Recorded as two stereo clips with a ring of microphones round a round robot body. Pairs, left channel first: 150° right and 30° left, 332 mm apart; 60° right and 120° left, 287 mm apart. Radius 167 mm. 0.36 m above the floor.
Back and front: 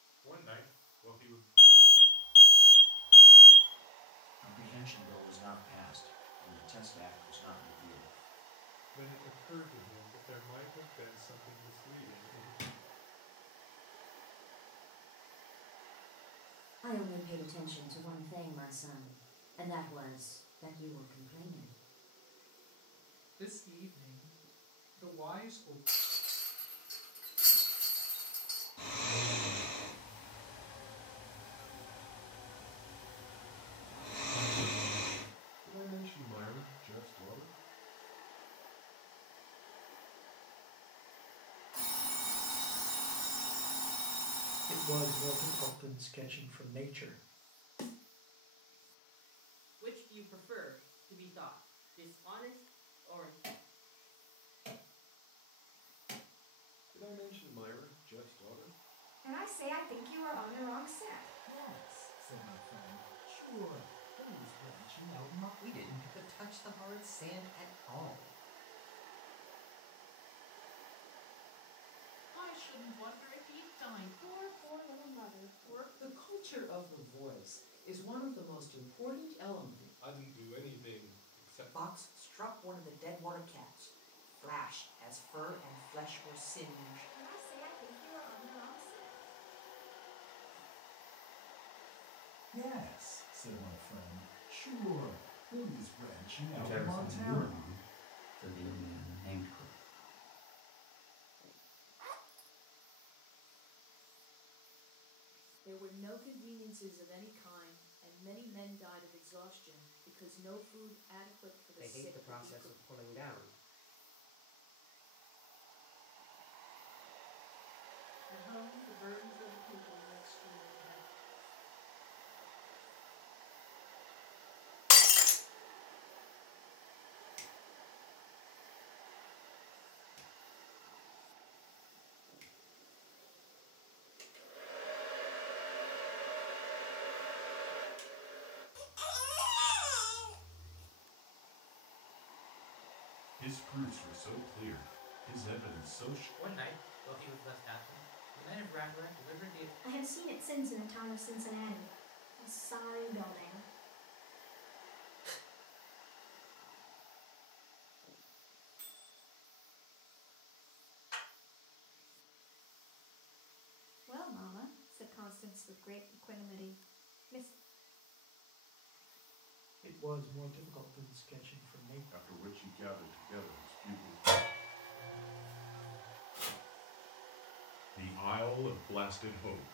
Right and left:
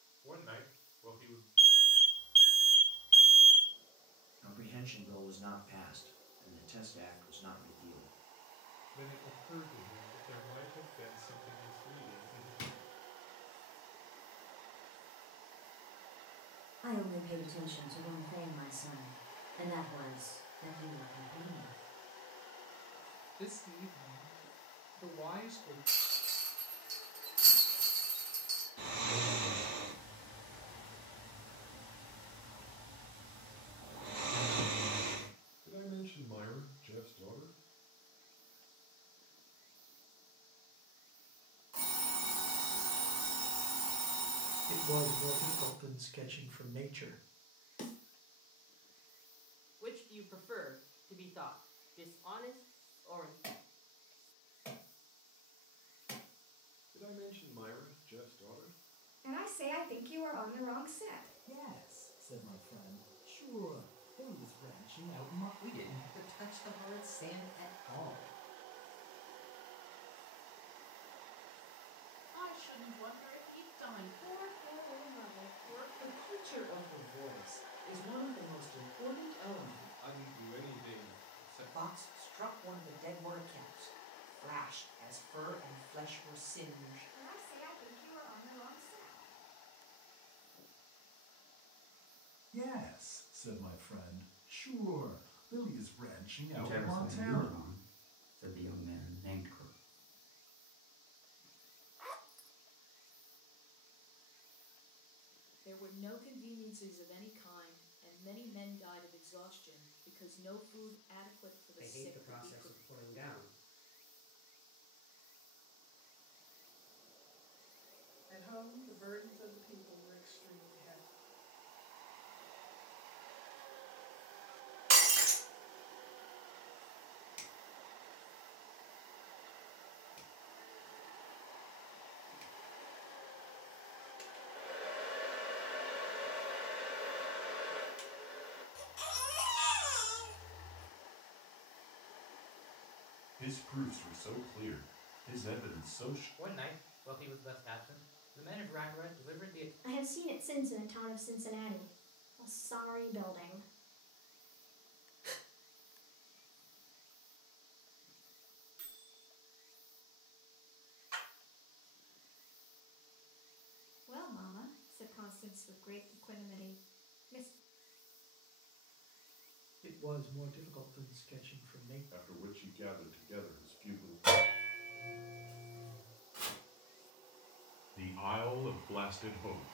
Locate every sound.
0.2 s a man speaking: 165° right, 1.1 m
1.6 s an alarm: 145° right, 0.8 m
4.4 s a man speaking: 120° left, 2 m
8.9 s a man speaking: 95° right, 0.8 m
12.6 s a drawer: 90° right, 0.6 m
16.8 s a woman speaking: 140° left, 0.9 m
23.4 s a woman speaking: 25° left, 1.6 m
25.9 s a rattle: 115° left, 1.2 m
28.8 s snoring: 130° left, 2.5 m
35.6 s a man speaking: 120° right, 1.0 m
41.7 s an alarm clock: 120° left, 1.9 m
44.7 s a man speaking: 115° left, 1.1 m
47.8 s a snare drum: 80° right, 1.1 m
49.8 s a man speaking: 35° left, 1.0 m
53.4 s an alarm: 15° left, 2 m
56.9 s a man speaking: 165° right, 1.0 m
59.2 s a woman speaking: 70° left, 1.3 m
61.5 s a man speaking: 5° left, 1.2 m
65.6 s a man speaking: 60° right, 1.1 m
72.3 s a woman speaking: 155° left, 1.8 m
74.2 s a woman speaking: 125° right, 0.9 m
76.0 s a woman speaking: 175° right, 1.0 m
80.0 s a man speaking: 150° left, 1.2 m
81.7 s a woman speaking: 130° left, 1.5 m
87.2 s a woman speaking: 155° right, 1.5 m
92.5 s a man speaking: 95° left, 2.5 m
96.5 s a man speaking: 150° left, 2 m
102.0 s a zipper: 30° left, 0.5 m
105.7 s a woman speaking: 40° right, 0.8 m
111.8 s a man speaking: 75° right, 0.9 m
118.3 s a woman speaking: 145° right, 1.1 m
124.9 s breaking glass: 175° left, 0.5 m
127.4 s a finger snap: 35° left, 1.3 m
134.2 s a hair dryer: 35° left, 1.2 m
138.8 s a baby crying: 95° right, 0.8 m
143.4 s a man speaking: 45° left, 2 m
146.4 s a man speaking: 160° right, 1.0 m
149.8 s a woman speaking: 65° left, 1.2 m
155.2 s a gasp: 70° left, 0.6 m
158.8 s a microwave: 90° left, 1.5 m
161.1 s a clap: 150° left, 2.5 m
164.1 s a woman speaking: 70° right, 0.9 m
169.8 s a man speaking: 110° left, 1.8 m
172.1 s a man speaking: 55° left, 1.4 m
174.2 s a bell: 35° left, 1.2 m
176.3 s chopping: 100° left, 2.0 m
178.0 s a man speaking: 160° right, 0.9 m